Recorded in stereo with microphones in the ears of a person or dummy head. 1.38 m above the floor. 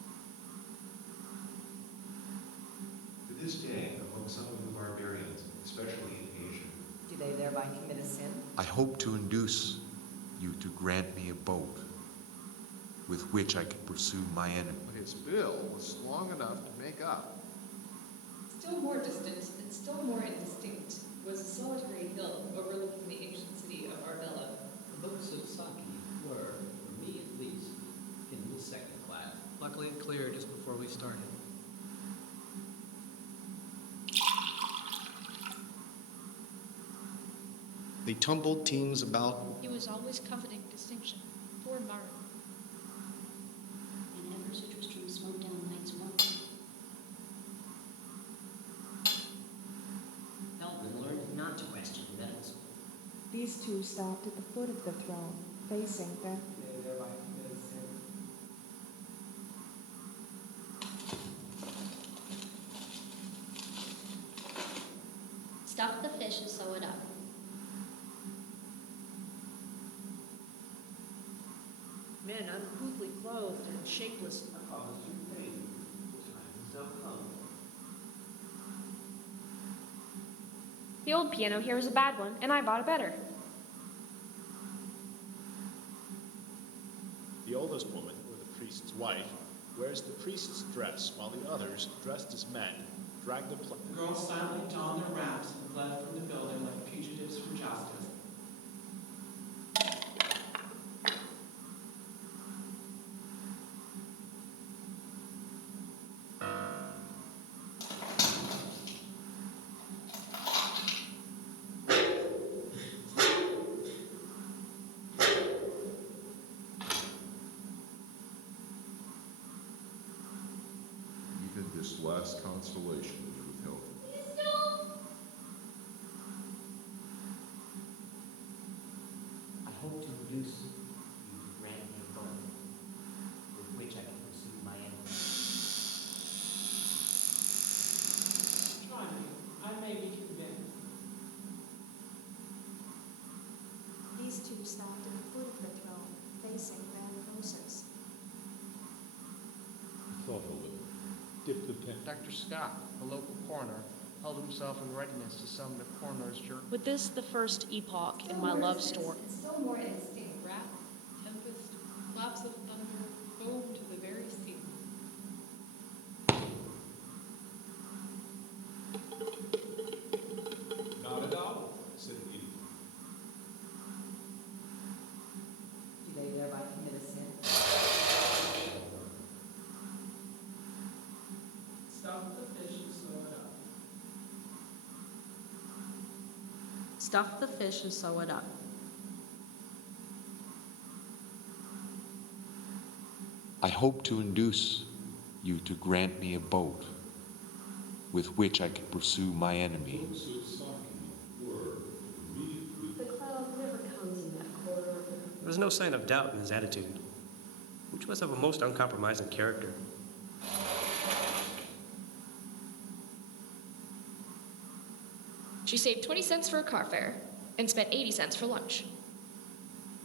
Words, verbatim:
To this day, among some of the barbarians, especially in Asia, do they thereby commit a sin? I hope to induce you to grant me a boat with which I can pursue my enemy. His bill was long enough to make up. Still more distant and still more indistinct was a solitary hill overlooking the ancient city of Arbela. The boats of Saki were, for me at least, in the second class. Luckily it cleared just before we started. They tumbled teams about. He was always coveting distinction. Poor Mara. And ever so Tristram smote down knights once. Feldman learned not to question medical school. These two stopped at the foot of the throne, facing them. They thereby committed sin. Stuff the fish and sew it up. Men uncouthly clothed and shapeless. I cause you pain. The time has now come. The old piano here was a bad one, and I bought a better. The oldest woman, or the priest's wife, wears the priest's dress, while the others, dressed as men, drag the pl- The girls silently donned their wraps and fled from the building like fugitives from justice. This last consolation is withheld. I hope to induce you to grant me a boat with which I can pursue my enemy. Try me. I may be convinced. These two stopped at the foot of the throne, facing Van Croesus. Thoughtful. Dip the pen. Doctor Scott, a local coroner, held himself in readiness to summon the coroner's jury. With this the first epoch still in my love story. Still more instinct. Wrath, tempest, claps of thunder, foam to the very sea. Not at all, said he. Do they thereby commit a sin? Stuff the fish and sew it up. Stuff the fish and sew it up. I hope to induce you to grant me a boat with which I can pursue my enemy. The cloud never comes in that corridor. There was no sign of doubt in his attitude, which was of a most uncompromising character. She saved twenty cents for a car fare and spent eighty cents for lunch.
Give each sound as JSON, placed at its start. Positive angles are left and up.
{"t": 3.3, "sound": "a man speaking", "side_deg": 85, "distance_m": 4.5}
{"t": 7.1, "sound": "a man speaking", "side_deg": -40, "distance_m": 1.6}
{"t": 8.6, "sound": "a man speaking", "side_deg": -80, "distance_m": 0.6}
{"t": 14.9, "sound": "a man speaking", "side_deg": 55, "distance_m": 0.9}
{"t": 18.5, "sound": "a woman speaking", "side_deg": -45, "distance_m": 4.5}
{"t": 24.9, "sound": "a man speaking", "side_deg": 40, "distance_m": 1.9}
{"t": 29.6, "sound": "a man speaking", "side_deg": 75, "distance_m": 1.3}
{"t": 34.1, "sound": "a splash", "side_deg": -35, "distance_m": 1.0}
{"t": 38.1, "sound": "a man speaking", "side_deg": 40, "distance_m": 0.7}
{"t": 39.6, "sound": "a woman speaking", "side_deg": -45, "distance_m": 1.0}
{"t": 44.1, "sound": "a woman speaking", "side_deg": -45, "distance_m": 3.5}
{"t": 46.2, "sound": "hammering", "side_deg": 20, "distance_m": 1.6}
{"t": 50.6, "sound": "a man speaking", "side_deg": 80, "distance_m": 2.5}
{"t": 53.3, "sound": "a woman speaking", "side_deg": 20, "distance_m": 0.8}
{"t": 56.5, "sound": "a man speaking", "side_deg": -5, "distance_m": 6.5}
{"t": 60.8, "sound": "a drawer", "side_deg": 5, "distance_m": 1.7}
{"t": 65.7, "sound": "a woman speaking", "side_deg": -40, "distance_m": 2.0}
{"t": 72.2, "sound": "a woman speaking", "side_deg": -15, "distance_m": 1.7}
{"t": 74.5, "sound": "a man speaking", "side_deg": 15, "distance_m": 6.0}
{"t": 81.1, "sound": "a woman speaking", "side_deg": 10, "distance_m": 0.8}
{"t": 87.5, "sound": "a man speaking", "side_deg": -25, "distance_m": 1.3}
{"t": 93.8, "sound": "a woman speaking", "side_deg": -65, "distance_m": 5.5}
{"t": 99.8, "sound": "crushing", "side_deg": -45, "distance_m": 1.3}
{"t": 106.4, "sound": "a piano", "side_deg": -75, "distance_m": 0.8}
{"t": 107.8, "sound": "a bell", "side_deg": 20, "distance_m": 5.5}
{"t": 111.9, "sound": "a dog barking", "side_deg": -65, "distance_m": 3.5}
{"t": 116.8, "sound": "a thud", "side_deg": -5, "distance_m": 1.4}
{"t": 121.2, "sound": "a man speaking", "side_deg": -55, "distance_m": 0.9}
{"t": 124.0, "sound": "crying", "side_deg": -45, "distance_m": 4.5}
{"t": 129.7, "sound": "a man speaking", "side_deg": 25, "distance_m": 2.0}
{"t": 135.1, "sound": "a cupboard door", "side_deg": -45, "distance_m": 2.0}
{"t": 138.8, "sound": "a woman speaking", "side_deg": 25, "distance_m": 6.0}
{"t": 144.2, "sound": "a woman speaking", "side_deg": 70, "distance_m": 1.7}
{"t": 150.1, "sound": "a man speaking", "side_deg": 35, "distance_m": 0.9}
{"t": 152.1, "sound": "a man speaking", "side_deg": 5, "distance_m": 1.3}
{"t": 156.7, "sound": "a woman speaking", "side_deg": -30, "distance_m": 0.6}
{"t": 158.1, "sound": "a woman speaking", "side_deg": -35, "distance_m": 5.0}
{"t": 160.4, "sound": "a woman speaking", "side_deg": 55, "distance_m": 1.8}
{"t": 166.3, "sound": "a rattle", "side_deg": -15, "distance_m": 0.5}
{"t": 168.9, "sound": "dishes clattering", "side_deg": -20, "distance_m": 0.8}
{"t": 171.0, "sound": "a man speaking", "side_deg": 25, "distance_m": 2.0}
{"t": 176.1, "sound": "a man speaking", "side_deg": 65, "distance_m": 1.7}
{"t": 177.4, "sound": "a sliding door", "side_deg": -75, "distance_m": 5.0}
{"t": 181.9, "sound": "a woman speaking", "side_deg": -65, "distance_m": 6.5}
{"t": 187.0, "sound": "a woman speaking", "side_deg": 60, "distance_m": 0.8}
{"t": 193.6, "sound": "a man speaking", "side_deg": 35, "distance_m": 0.5}
{"t": 199.8, "sound": "a man speaking", "side_deg": -55, "distance_m": 2.5}
{"t": 203.0, "sound": "a woman speaking", "side_deg": -10, "distance_m": 3.5}
{"t": 205.4, "sound": "a man speaking", "side_deg": -90, "distance_m": 0.7}
{"t": 210.4, "sound": "a sliding door", "side_deg": -30, "distance_m": 0.7}
{"t": 215.7, "sound": "a woman speaking", "side_deg": -55, "distance_m": 0.9}